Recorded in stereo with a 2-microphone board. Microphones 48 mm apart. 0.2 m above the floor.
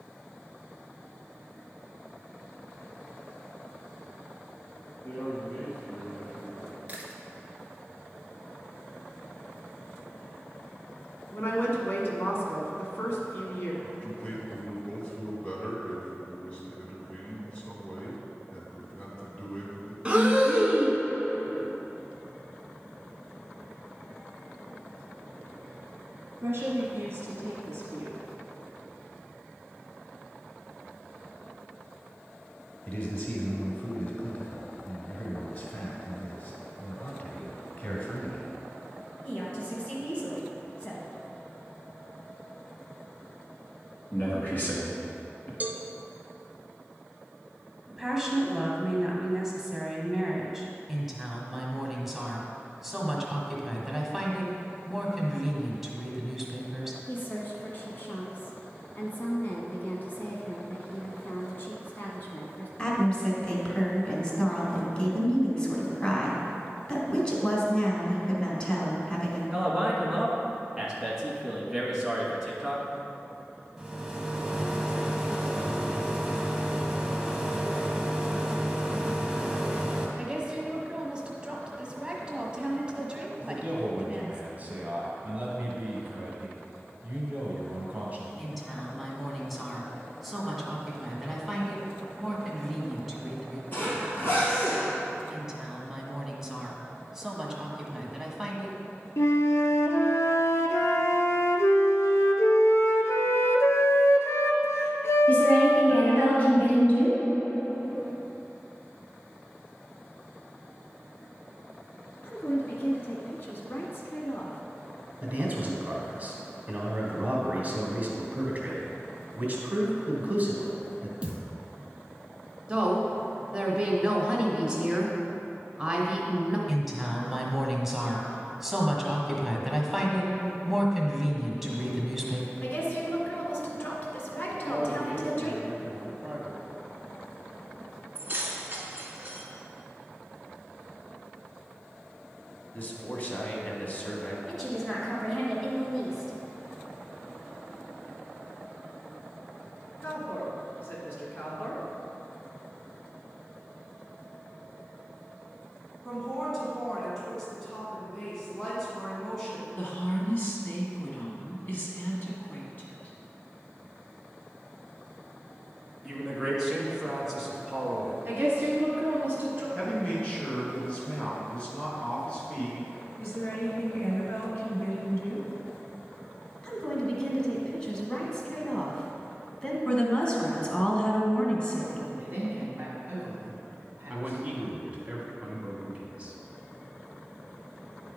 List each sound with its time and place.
5.0 s a man speaking: 35° left (ahead or behind), 1.7 m
6.9 s chewing: 30° right (ahead or behind), 1.3 m
11.3 s a woman speaking: 50° left (ahead or behind), 1.7 m
13.8 s a man speaking: 25° left (ahead or behind), 1.6 m
20.1 s breathing: 25° right (ahead or behind), 0.9 m
26.4 s a woman speaking: 50° right (ahead or behind), 1.9 m
32.9 s a man speaking: 40° left (ahead or behind), 1.8 m
39.2 s a woman speaking: 25° left (ahead or behind), 2.5 m
44.1 s a man speaking: 40° left (ahead or behind), 2 m
45.6 s a cowbell: 40° right (ahead or behind), 0.7 m
47.9 s a woman speaking: 10° right (ahead or behind), 1.3 m
50.9 s a woman speaking: 5° right (ahead or behind), 1.1 m
57.1 s a woman speaking: 45° left (ahead or behind), 1.7 m
62.8 s a woman speaking: 25° left (ahead or behind), 1.7 m
69.5 s a man speaking: 10° right (ahead or behind), 1.9 m
73.8 s a rattle: 15° right (ahead or behind), 1.1 m
80.2 s a woman speaking: 20° right (ahead or behind), 1.1 m
83.4 s a man speaking: 30° right (ahead or behind), 1.6 m
88.4 s a woman speaking: centre (ahead or behind), 1.3 m
93.7 s a zipper: 40° left (ahead or behind), 2.5 m
95.3 s a woman speaking: 10° right (ahead or behind), 1.1 m
99.2 s a flute: 75° left (ahead or behind), 0.7 m
105.3 s a woman speaking: 35° left (ahead or behind), 1.8 m
112.2 s a woman speaking: 50° left (ahead or behind), 1.5 m
115.2 s a man speaking: 35° right (ahead or behind), 1.4 m
121.2 s a thud: 20° right (ahead or behind), 0.9 m
122.7 s a woman speaking: 15° right (ahead or behind), 1.0 m
126.7 s a woman speaking: 5° right (ahead or behind), 1.2 m
132.6 s a woman speaking: 50° left (ahead or behind), 1.8 m
134.6 s a man speaking: 20° right (ahead or behind), 1.5 m
138.2 s keys jangling: 35° right (ahead or behind), 1.7 m
142.7 s a man speaking: 35° left (ahead or behind), 1.2 m
144.5 s a woman speaking: 5° left (ahead or behind), 1.7 m
150.0 s a woman speaking: 45° left (ahead or behind), 2.5 m
156.1 s a woman speaking: 5° left (ahead or behind), 2.0 m
159.8 s a woman speaking: 40° left (ahead or behind), 1.5 m
166.0 s a man speaking: centre (ahead or behind), 1.6 m
168.2 s a woman speaking: 35° right (ahead or behind), 1.3 m
169.8 s a man speaking: 25° left (ahead or behind), 2.5 m
173.2 s a woman speaking: 60° left (ahead or behind), 1.9 m
176.6 s a woman speaking: 15° left (ahead or behind), 1.4 m
179.8 s a woman speaking: 25° left (ahead or behind), 1.3 m
182.2 s a man speaking: 35° right (ahead or behind), 1.6 m
184.1 s a man speaking: 25° right (ahead or behind), 1.7 m